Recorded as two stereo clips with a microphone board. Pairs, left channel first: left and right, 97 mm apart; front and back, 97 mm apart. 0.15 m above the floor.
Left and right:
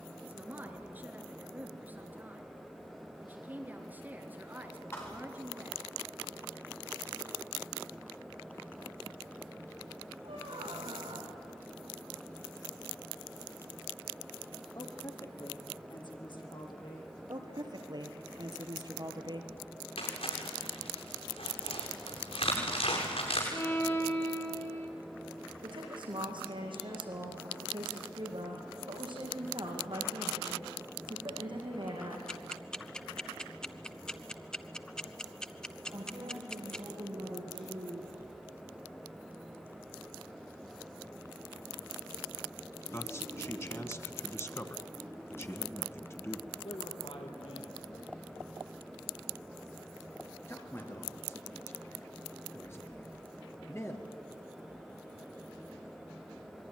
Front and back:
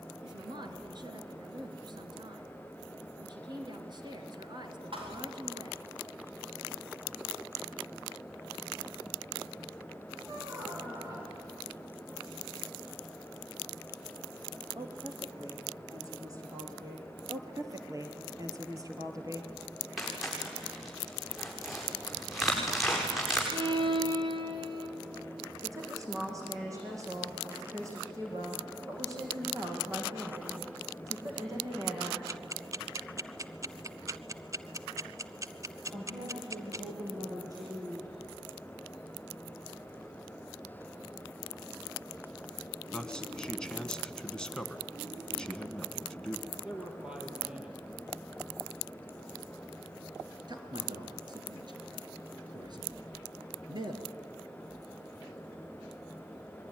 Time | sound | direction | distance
0.2 | a woman speaking | 160° right | 2.5 m
4.9 | a thud | 150° left | 6.5 m
10.2 | a squeak | 120° right | 9.5 m
14.8 | a woman speaking | 130° left | 4 m
17.3 | a woman speaking | 130° right | 2.5 m
20.0 | tearing paper | 90° left | 8.5 m
23.5 | a violin | 155° left | 2.5 m
25.6 | a woman speaking | 125° right | 7 m
32.3 | ticking | 165° left | 0.7 m
35.9 | a woman speaking | 130° right | 4.5 m
42.9 | a man speaking | 75° left | 1.4 m
46.6 | a man speaking | 100° left | 4 m
50.5 | a man speaking | 150° left | 3 m